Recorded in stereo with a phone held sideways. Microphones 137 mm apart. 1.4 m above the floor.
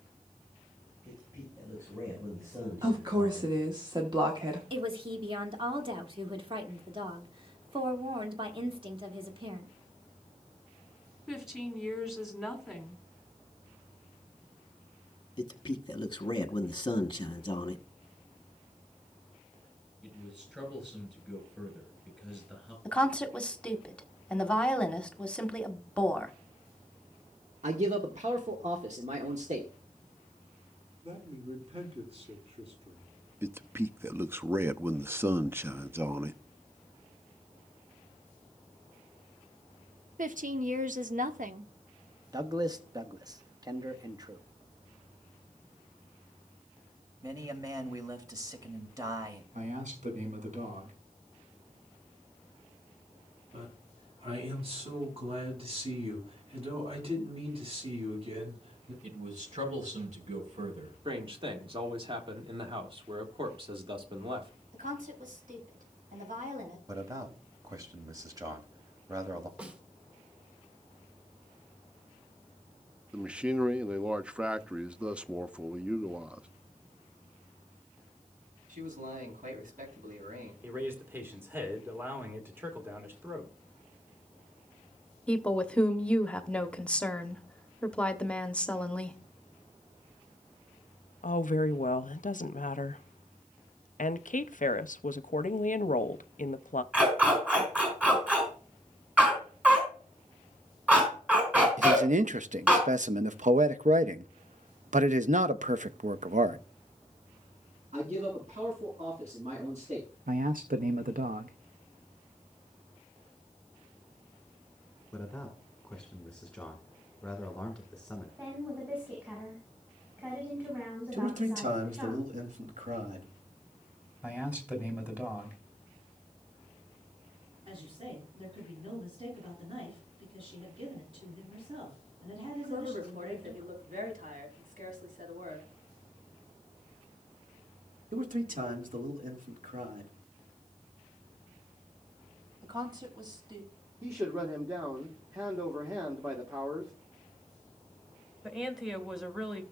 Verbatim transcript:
It looks red when the sun... Of course it is, said Blockhead. It was he beyond all doubt who had frightened the dog, forewarned by instinct of his appearance. Fifteen years is nothing. It's a peak that looks red when the sun shines on it. It was troublesome to go further because the hump... The concert was stupid, and the violinist was simply a bore. I give up a powerful office in my own state. That we repented, Sir Tristram. It's a peak that looks red when the sun shines on it. Fifteen years is nothing. Douglas, Douglas, tender and true. Many a man we left to sicken and die. I asked the name of the dog. But I am so glad to see you, and oh, I didn't mean to see you again. It was troublesome to go further. Strange things always happen in the house where a corpse has thus been left. The concert was stupid, and the violinist... What about? Questioned Missus John. Rather a lot. The machinery in a large factory is thus more fully utilized. She was lying quite respectably arranged. He raised the patient's head, allowing it to trickle down his throat. People with whom you have no concern, replied the man sullenly. Oh, very well. It doesn't matter. And Kate Ferris was accordingly enrolled in the club. It is an interesting specimen of poetic writing, but it is not a perfect work of art. I give up a powerful office in my own state. I asked the name of the dog. What about? Questioned Missus John, rather alarmed at the summit. Then with a biscuit cutter, cut it into rounds. Two or three times the little infant cried. I asked the name of the dog. As you say, there could be no mistake about the knife, because she had given it to him herself, and it had his initials. Other reported that he looked very tired and scarcely said a word. Two or three times the little infant cried. The concert was stupid. He should run him down, hand over hand, by the powers. But Anthea was a really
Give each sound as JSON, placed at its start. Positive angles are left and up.
{"t": 1.1, "sound": "a man speaking", "side_deg": -25, "distance_m": 5.0}
{"t": 2.8, "sound": "a woman speaking", "side_deg": -35, "distance_m": 1.1}
{"t": 4.7, "sound": "a woman speaking", "side_deg": -40, "distance_m": 1.8}
{"t": 11.3, "sound": "a woman speaking", "side_deg": -5, "distance_m": 2.5}
{"t": 15.4, "sound": "a man speaking", "side_deg": 35, "distance_m": 1.1}
{"t": 20.0, "sound": "a man speaking", "side_deg": -5, "distance_m": 4.5}
{"t": 22.9, "sound": "a woman speaking", "side_deg": 10, "distance_m": 1.3}
{"t": 27.6, "sound": "a man speaking", "side_deg": -60, "distance_m": 1.2}
{"t": 31.0, "sound": "a man speaking", "side_deg": -45, "distance_m": 4.0}
{"t": 33.4, "sound": "a man speaking", "side_deg": -15, "distance_m": 0.5}
{"t": 40.2, "sound": "a woman speaking", "side_deg": -70, "distance_m": 0.9}
{"t": 42.3, "sound": "a man speaking", "side_deg": -30, "distance_m": 1.0}
{"t": 47.2, "sound": "a man speaking", "side_deg": -25, "distance_m": 1.7}
{"t": 49.5, "sound": "a man speaking", "side_deg": -70, "distance_m": 5.0}
{"t": 53.5, "sound": "a man speaking", "side_deg": -45, "distance_m": 6.0}
{"t": 59.0, "sound": "a man speaking", "side_deg": -60, "distance_m": 5.0}
{"t": 61.0, "sound": "a man speaking", "side_deg": -40, "distance_m": 1.8}
{"t": 64.7, "sound": "a woman speaking", "side_deg": -80, "distance_m": 4.5}
{"t": 66.9, "sound": "a man speaking", "side_deg": -25, "distance_m": 2.0}
{"t": 69.6, "sound": "a snare drum", "side_deg": -10, "distance_m": 3.5}
{"t": 73.1, "sound": "a man speaking", "side_deg": -10, "distance_m": 0.6}
{"t": 78.7, "sound": "a man speaking", "side_deg": -80, "distance_m": 4.0}
{"t": 80.6, "sound": "a man speaking", "side_deg": -15, "distance_m": 1.8}
{"t": 85.3, "sound": "a woman speaking", "side_deg": 10, "distance_m": 0.9}
{"t": 91.2, "sound": "a woman speaking", "side_deg": 70, "distance_m": 0.5}
{"t": 96.9, "sound": "a dog barking", "side_deg": -10, "distance_m": 5.0}
{"t": 101.8, "sound": "a man speaking", "side_deg": -65, "distance_m": 0.6}
{"t": 107.9, "sound": "a man speaking", "side_deg": -60, "distance_m": 6.5}
{"t": 110.3, "sound": "a man speaking", "side_deg": -85, "distance_m": 0.6}
{"t": 115.1, "sound": "a man speaking", "side_deg": 5, "distance_m": 1.7}
{"t": 118.4, "sound": "a woman speaking", "side_deg": -15, "distance_m": 5.0}
{"t": 121.1, "sound": "a man speaking", "side_deg": -70, "distance_m": 3.0}
{"t": 124.2, "sound": "a man speaking", "side_deg": -10, "distance_m": 3.0}
{"t": 127.7, "sound": "a woman speaking", "side_deg": -40, "distance_m": 7.5}
{"t": 132.6, "sound": "a woman speaking", "side_deg": -80, "distance_m": 4.5}
{"t": 138.1, "sound": "a man speaking", "side_deg": -80, "distance_m": 2.0}
{"t": 142.6, "sound": "a woman speaking", "side_deg": -30, "distance_m": 2.5}
{"t": 144.0, "sound": "a man speaking", "side_deg": -20, "distance_m": 1.4}
{"t": 148.4, "sound": "a woman speaking", "side_deg": -5, "distance_m": 1.7}